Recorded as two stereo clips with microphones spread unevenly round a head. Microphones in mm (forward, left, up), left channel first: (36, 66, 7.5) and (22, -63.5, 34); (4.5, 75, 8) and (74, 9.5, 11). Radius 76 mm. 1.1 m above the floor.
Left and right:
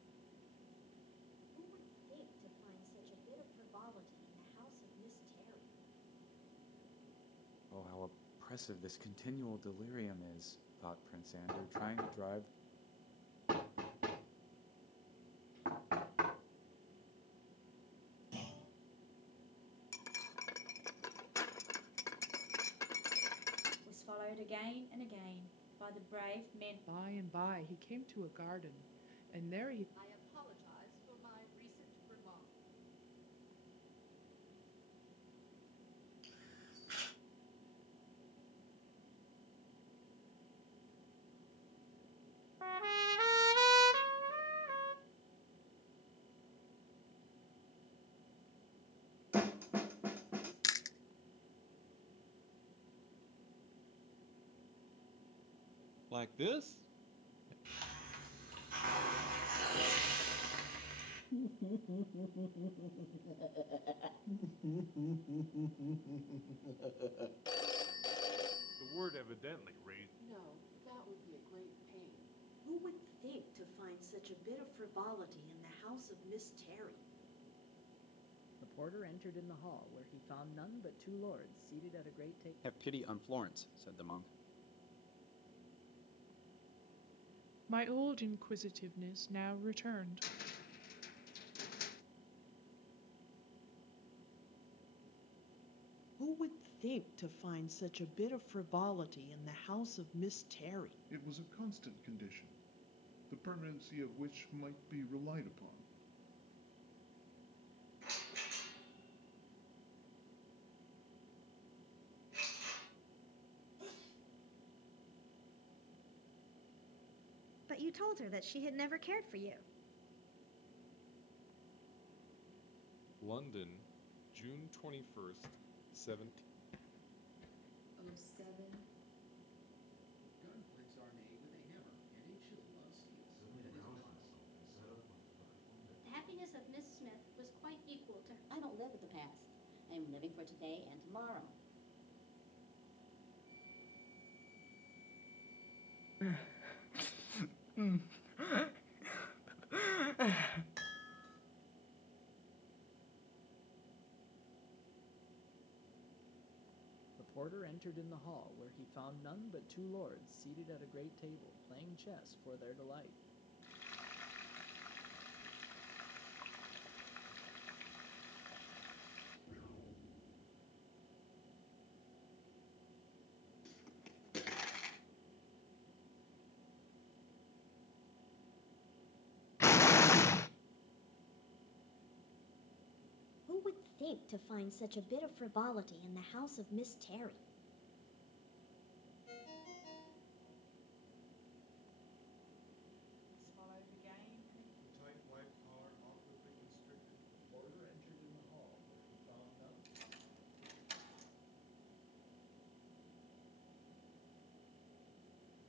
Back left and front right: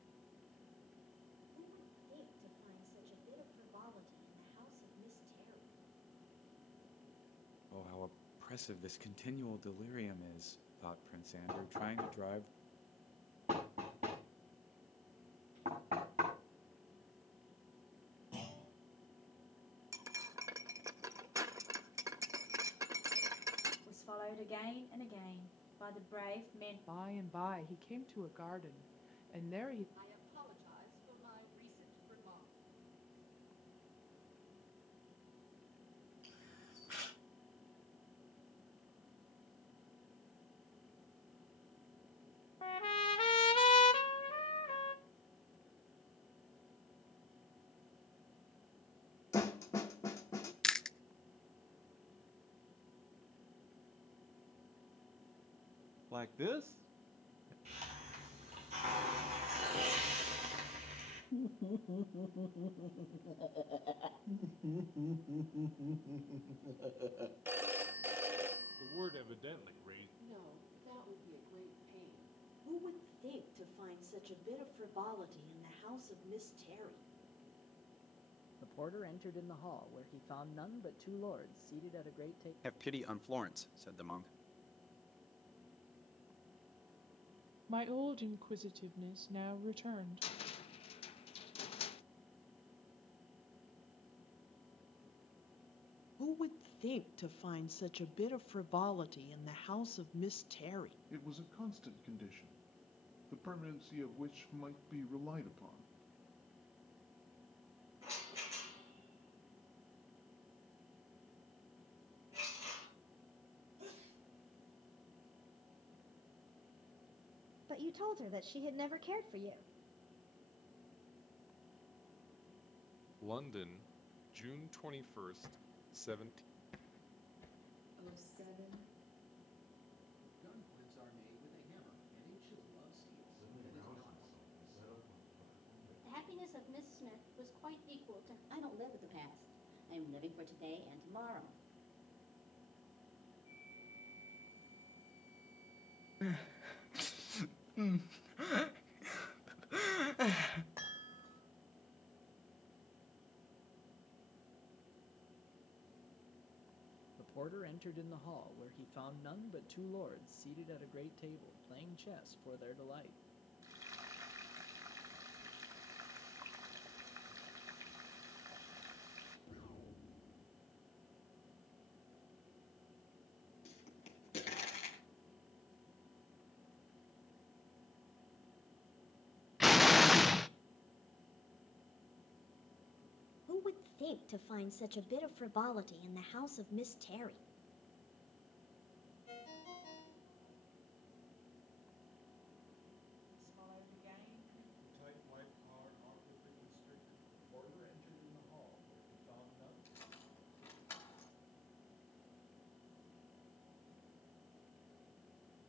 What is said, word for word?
Who would think to find such a bit of frivolity in the house of Miss Terry? Oh, how oppressive this continual delirium is, thought Prince Andrew, trying to drive was followed again and again by the brave men. By and by he came to a garden, and there he... I apologize for my recent remark. Like this? The word evidently raised... No, that would be a great pain. Who would think to find such a bit of frivolity in the house of Miss Terry? The porter entered in the hall, where he found none but two lords seated at a great table. Have pity on Florence, said the monk. My old inquisitiveness now returned. Who would think to find such a bit of frivolity in the house of Miss Terry? It was a constant condition, the permanency of which might be relied upon. But you told her that she had never cared for you. London, June twenty-first, seventeen oh seven. Gun points are made with a hammer and a chisel of steel. The happiness of Miss Smith was quite equal to her. I don't live with the past. I am living for today and tomorrow. The porter entered in the hall, where he found none but two lords seated at a great table, playing chess for their delight. Who would think to find such a bit of frivolity in the house of Miss Terry? Was followed again and again. The tight white collar awkwardly constricted. The porter entered in the hall, where he found none.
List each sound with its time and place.
1.5 s a woman speaking: 55° right, 5 m
7.7 s a man speaking: 145° left, 0.7 m
11.5 s knocking: 80° right, 8 m
18.3 s a clunk: 120° right, 9.5 m
19.9 s cutlery clinking: 15° left, 0.8 m
23.9 s a woman speaking: 150° right, 1.8 m
26.9 s a woman speaking: 130° right, 0.8 m
29.9 s a woman speaking: 60° right, 4.5 m
36.2 s a camera shutter: 120° right, 10 m
42.6 s a trumpet: 160° right, 0.7 m
49.3 s a snare drum: 160° right, 0.8 m
50.6 s chewing: 60° left, 0.6 m
56.1 s a man speaking: 95° right, 0.5 m
57.6 s a hiss: 80° right, 3 m
61.3 s laughter: 110° left, 1.3 m
64.3 s laughter: 15° left, 2 m
67.5 s a phone ringing: 20° left, 0.9 m
68.8 s a man speaking: 20° right, 1.3 m
70.2 s a woman speaking: 40° right, 5 m
72.7 s a woman speaking: 90° right, 3 m
78.6 s a man speaking: 90° left, 0.6 m
82.6 s a man speaking: 50° left, 0.6 m
87.7 s a woman speaking: 80° right, 0.5 m
90.2 s a cupboard door: 115° left, 0.6 m
96.2 s a woman speaking: 120° left, 0.9 m
101.1 s a man speaking: 130° right, 1.1 m
108.0 s a rattle: 115° right, 9.5 m
113.8 s a sneeze: 50° right, 3.5 m
117.7 s a woman speaking: 95° right, 0.8 m
123.2 s a man speaking: 45° left, 0.6 m
125.4 s footsteps: 10° right, 1.9 m; by 128.9 s 105° left, 2.5 m
128.0 s a woman speaking: 70° right, 3 m
130.4 s a man speaking: 120° right, 8.5 m
133.3 s a man speaking: 85° right, 9.5 m
136.0 s a woman speaking: 120° right, 3.5 m
138.5 s a woman speaking: 50° right, 2.5 m
143.4 s a flute: 165° right, 1.9 m
146.2 s crying: 45° left, 0.8 m
150.8 s a chime: 120° right, 3 m
157.2 s a man speaking: 135° left, 0.6 m
163.6 s frying: 10° left, 2.5 m
169.5 s an explosion: 115° left, 2.5 m
173.7 s a pop: 175° left, 2.5 m
179.6 s an explosion: 45° left, 0.6 m
183.5 s a woman speaking: 130° left, 1.4 m
189.3 s a ringtone: 140° left, 2 m
193.3 s a woman speaking: 55° right, 6.5 m
194.8 s a man speaking: 85° right, 9.5 m
197.3 s a man speaking: 145° right, 7.5 m
199.8 s keys jangling: 150° right, 1.5 m